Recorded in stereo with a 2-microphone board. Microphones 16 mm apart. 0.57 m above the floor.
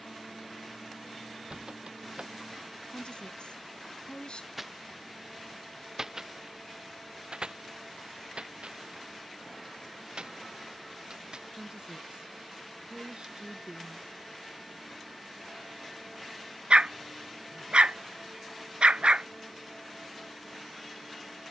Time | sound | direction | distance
1.5 | a squeak | 80° right | ?
2.9 | a woman speaking | 65° left (ahead or behind) | ?
4.6 | footsteps | 10° right (ahead or behind) | ?
11.6 | a woman speaking | 60° right (ahead or behind) | ?
16.7 | a dog barking | 85° right | ?